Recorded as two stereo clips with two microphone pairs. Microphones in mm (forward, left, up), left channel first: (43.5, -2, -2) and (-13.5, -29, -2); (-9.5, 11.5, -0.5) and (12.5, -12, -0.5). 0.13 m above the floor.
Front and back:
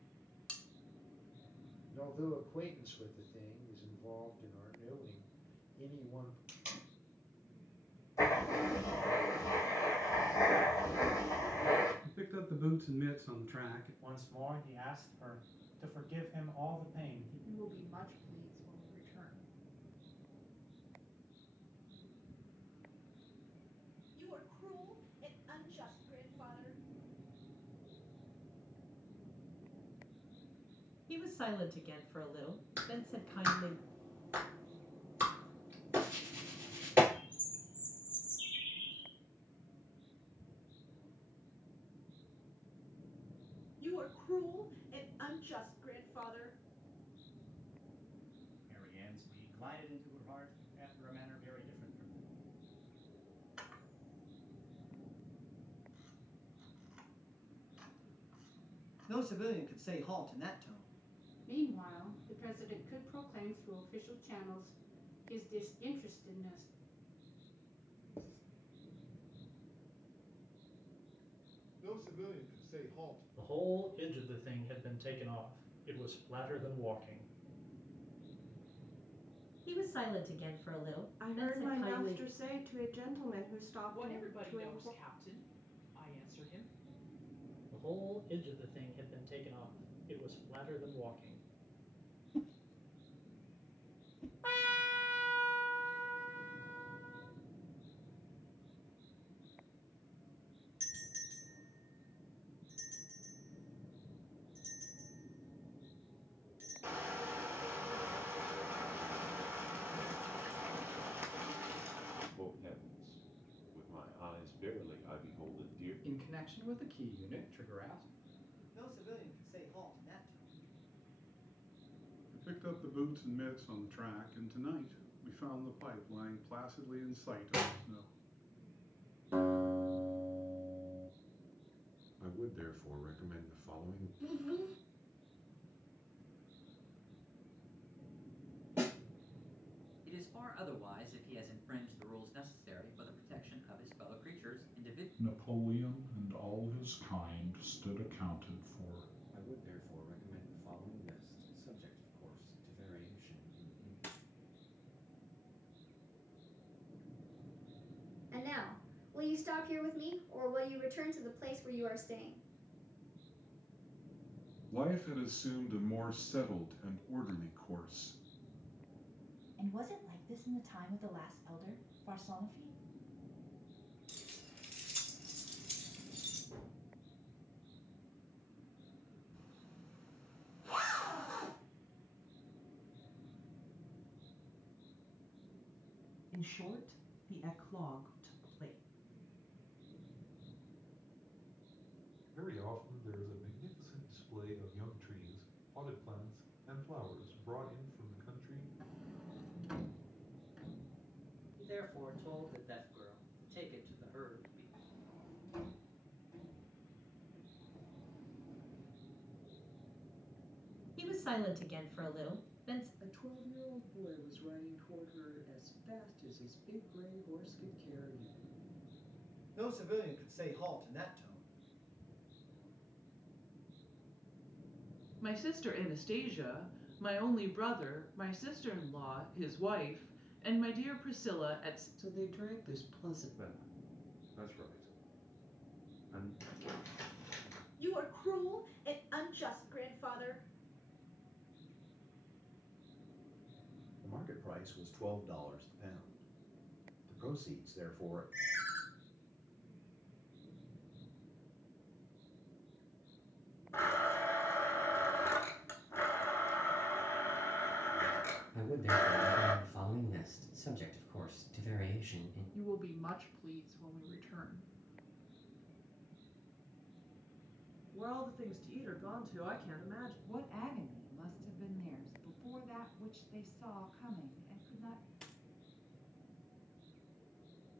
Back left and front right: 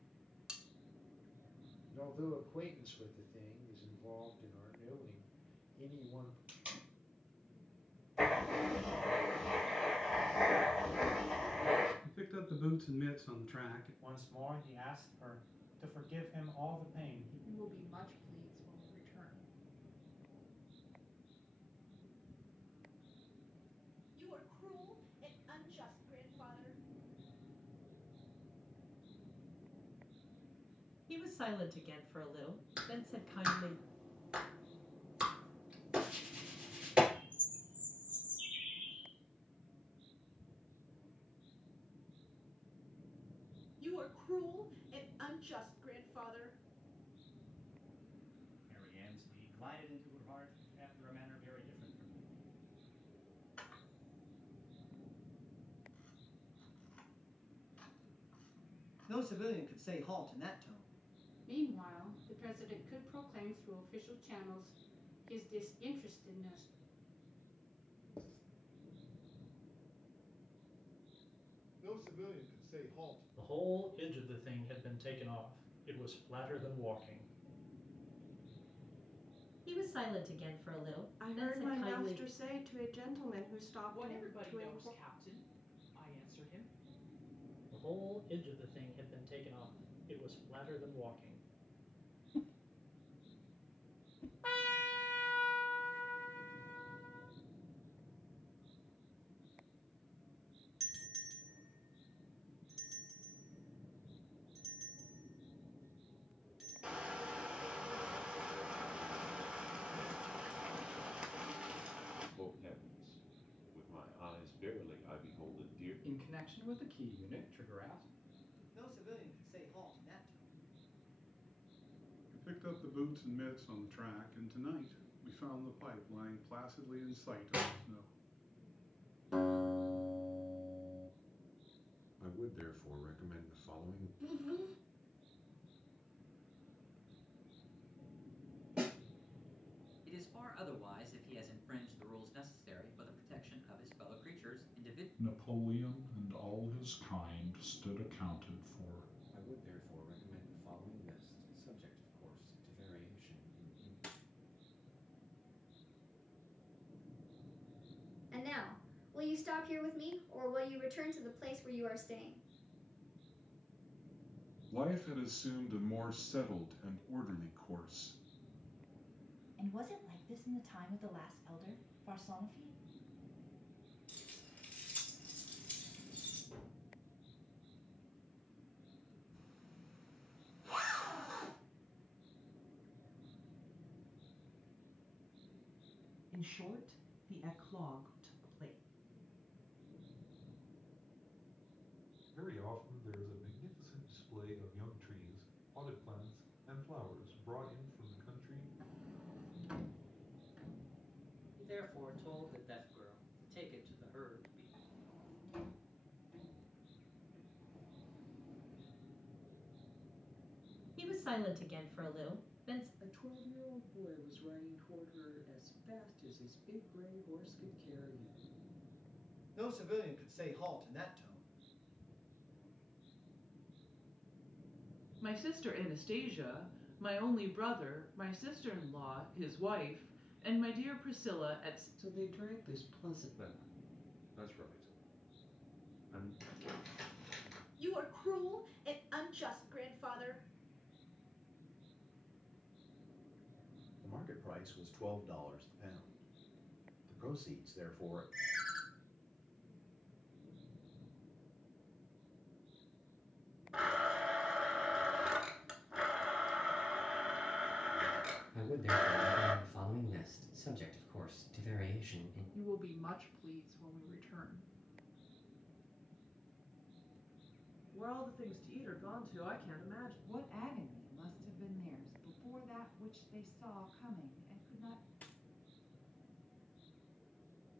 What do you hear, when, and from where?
0.5 s cutlery clinking: 15° right, 0.7 m
1.9 s a man speaking: 80° left, 2.5 m
6.5 s tape being pulled: 90° right, 3 m
8.2 s writing: 50° left, 2.0 m
12.0 s a man speaking: 175° right, 1.4 m
14.0 s a man speaking: 115° right, 2.5 m
17.4 s a woman speaking: 150° right, 1.6 m
24.1 s a woman speaking: 115° right, 2.5 m
31.1 s a woman speaking: 40° left, 1.0 m
32.8 s a clap: 105° right, 2.5 m
37.1 s a bird: 95° right, 3 m
43.8 s a woman speaking: 15° left, 1.3 m
48.7 s a man speaking: 85° right, 3 m
53.6 s a camera shutter: 135° left, 1.2 m
59.1 s a man speaking: 85° left, 1.1 m
61.5 s a woman speaking: 30° left, 1.9 m
68.2 s writing: 80° left, 1.2 m
71.8 s a man speaking: 100° right, 2.5 m
73.4 s a man speaking: 130° right, 1.9 m
79.7 s a woman speaking: 10° left, 1.8 m
81.2 s a woman speaking: 130° right, 1.2 m
83.9 s a woman speaking: 85° left, 1.9 m
87.7 s a man speaking: 100° right, 3 m
92.3 s a whoosh: 105° left, 0.6 m
94.4 s a trumpet: 85° left, 1.0 m
100.8 s a doorbell: 125° right, 1.9 m
106.8 s crushing: 100° right, 1.0 m
112.4 s a man speaking: 125° right, 2.5 m
116.0 s a man speaking: 75° right, 1.6 m
118.7 s a man speaking: 60° left, 2.5 m
122.3 s a man speaking: 100° right, 1.2 m
127.5 s knocking: 85° right, 1.7 m
129.3 s a guitar: 135° right, 0.9 m
132.2 s a man speaking: 160° left, 1.0 m
134.2 s a child speaking: 85° right, 0.7 m
138.8 s a snare drum: 105° right, 3 m
140.1 s a man speaking: 130° right, 1.1 m
145.2 s a man speaking: 155° right, 1.9 m
149.3 s a man speaking: 110° right, 2 m
154.0 s a dropped coin: 75° left, 1.1 m
158.3 s a woman speaking: 130° right, 1.6 m
164.7 s a man speaking: 40° left, 1.1 m
169.6 s a woman speaking: 125° right, 2.5 m
174.1 s keys jangling: 90° left, 1.7 m
176.5 s a gunshot: 125° right, 1.4 m
179.3 s a zipper: 55° left, 1.0 m
186.3 s a woman speaking: 20° right, 1.5 m
192.3 s a man speaking: 95° right, 3 m
198.8 s a sliding door: 80° right, 0.5 m
201.6 s a man speaking: 130° right, 2 m
204.7 s a sliding door: 55° left, 2.5 m
211.0 s a woman speaking: 45° right, 1.0 m
213.0 s a woman speaking: 85° right, 1.6 m
219.6 s a man speaking: 120° right, 2 m
225.2 s a woman speaking: 35° right, 1.2 m
232.0 s a woman speaking: 115° left, 1.5 m
233.4 s a man speaking: 115° right, 1.5 m
236.4 s crumpling: 50° left, 2.5 m
237.8 s a woman speaking: straight ahead, 1.3 m
244.0 s a man speaking: 100° right, 2.5 m
248.3 s a ringtone: 115° right, 1.1 m
253.7 s a blender: 15° left, 1.0 m
258.5 s a man speaking: 65° left, 2.5 m
262.5 s a woman speaking: 100° left, 1.0 m
267.9 s a woman speaking: 130° left, 1.6 m
270.2 s a woman speaking: 90° left, 1.1 m
275.2 s a dropped coin: 105° left, 0.7 m